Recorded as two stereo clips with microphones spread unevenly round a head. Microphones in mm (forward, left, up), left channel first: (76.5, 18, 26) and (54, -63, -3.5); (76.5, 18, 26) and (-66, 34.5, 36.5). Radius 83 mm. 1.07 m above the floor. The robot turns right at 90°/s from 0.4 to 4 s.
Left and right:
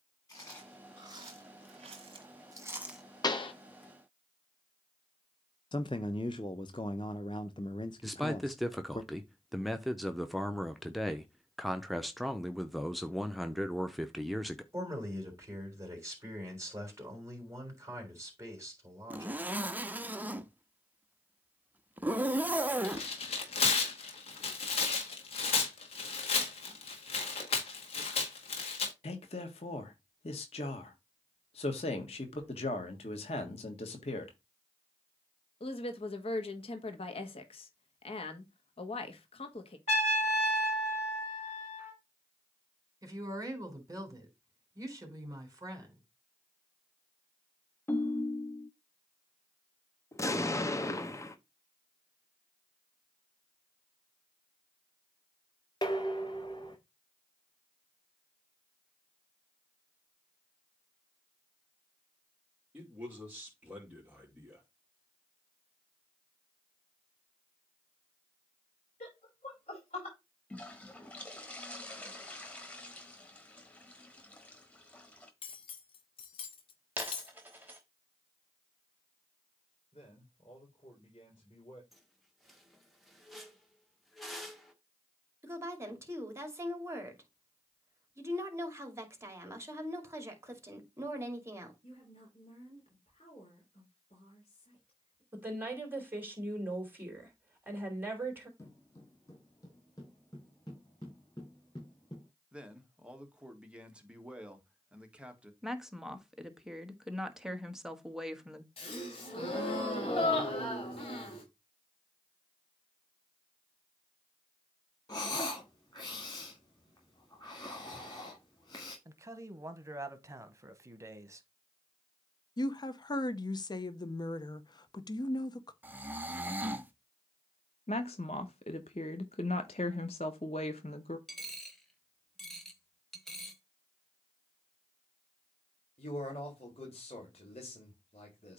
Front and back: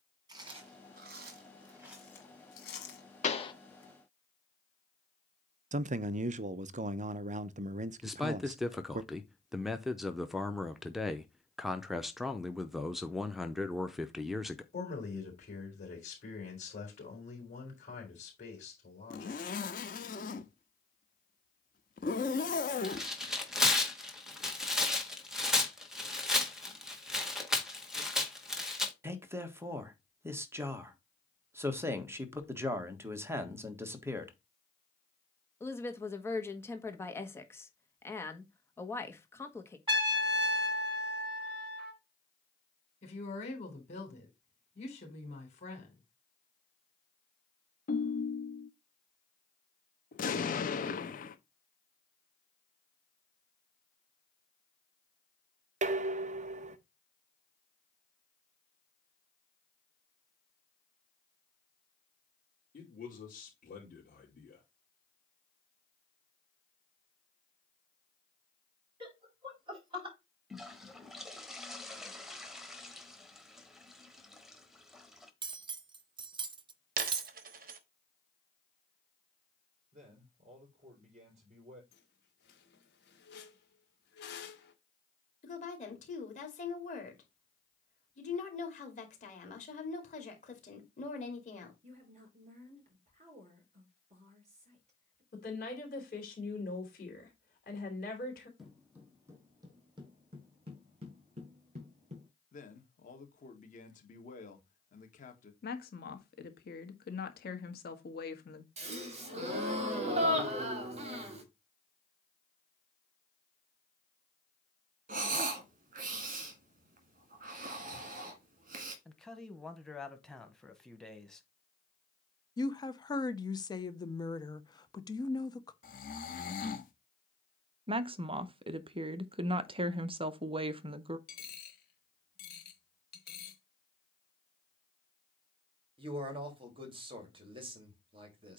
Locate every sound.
0.3 s chewing: 120° left, 1.7 m; by 3.0 s 5° right, 1.7 m
3.2 s a pop: 25° left, 1.2 m; by 3.5 s 55° left, 1.2 m
5.7 s a man speaking: 135° left, 0.5 m
8.0 s a man speaking: 90° right, 0.6 m
14.7 s a man speaking: 50° right, 3 m
19.1 s a zipper: 20° right, 0.7 m
22.8 s tearing paper: 85° left, 1.7 m
29.0 s a man speaking: 100° left, 1.4 m
35.6 s a woman speaking: 65° left, 1.5 m
39.9 s a trumpet: 115° left, 4.5 m
43.0 s a woman speaking: 55° right, 3 m
47.9 s a ringtone: 15° left, 0.9 m
50.1 s an explosion: 25° left, 0.9 m
55.8 s dishes clattering: 135° left, 0.6 m
62.7 s a man speaking: 35° right, 3 m
69.0 s laughter: 120° left, 4 m
70.5 s a toilet flushing: 95° left, 0.9 m
75.4 s cutlery clinking: 115° left, 0.5 m
77.0 s a dropped coin: 165° left, 0.7 m
79.9 s a man speaking: 130° left, 4.5 m
81.9 s a squeak: 15° right, 1.6 m
85.4 s a woman speaking: 50° right, 2.5 m
91.8 s a woman speaking: 130° left, 4 m
95.3 s a woman speaking: 40° right, 3 m
98.6 s footsteps: 90° left, 1.5 m; by 102.3 s 135° left, 4 m
102.5 s a man speaking: 35° right, 1.7 m
105.6 s a woman speaking: 25° right, 1.4 m
108.8 s a gasp: 130° left, 2.0 m
115.1 s breathing: 145° left, 1.6 m
119.0 s a man speaking: 90° right, 1.1 m
122.6 s a woman speaking: 35° left, 0.9 m
125.8 s snoring: 25° right, 0.8 m
127.9 s a woman speaking: 120° left, 0.7 m
131.3 s a dropped coin: straight ahead, 1.4 m
136.0 s a man speaking: 120° left, 2.5 m